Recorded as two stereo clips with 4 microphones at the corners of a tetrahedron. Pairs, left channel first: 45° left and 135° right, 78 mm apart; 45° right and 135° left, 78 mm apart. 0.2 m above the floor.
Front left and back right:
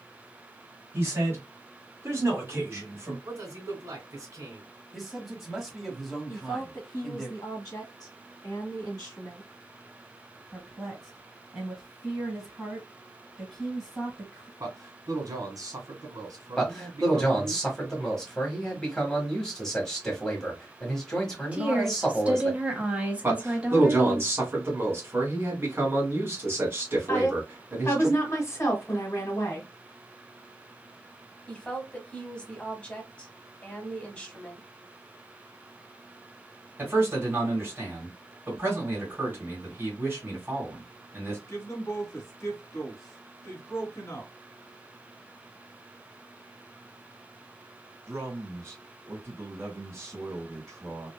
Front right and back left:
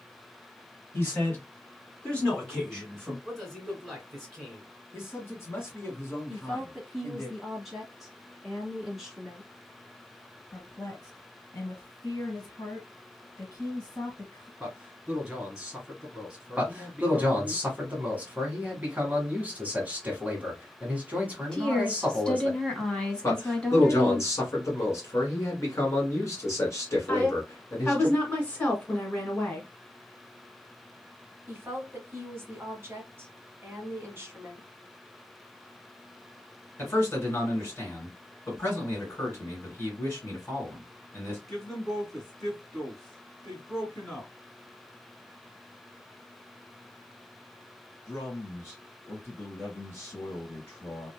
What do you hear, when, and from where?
0.9 s a man speaking: 90° right, 2 m; by 3.1 s 135° right, 1.9 m
3.2 s a man speaking: 125° right, 1.9 m
4.9 s a man speaking: 50° right, 1.1 m
6.3 s a woman speaking: 45° left, 1.4 m
10.5 s a woman speaking: 50° right, 1.5 m
14.6 s a man speaking: 145° right, 1.6 m
16.6 s a man speaking: 115° left, 1.2 m
21.5 s a woman speaking: 100° right, 1.0 m
23.2 s a man speaking: 85° right, 1.5 m
27.1 s a woman speaking: 15° left, 1.6 m
31.5 s a woman speaking: 110° left, 1.2 m
36.8 s a man speaking: 90° right, 2 m
41.5 s a man speaking: 35° left, 1.8 m
48.1 s a man speaking: 90° right, 2.5 m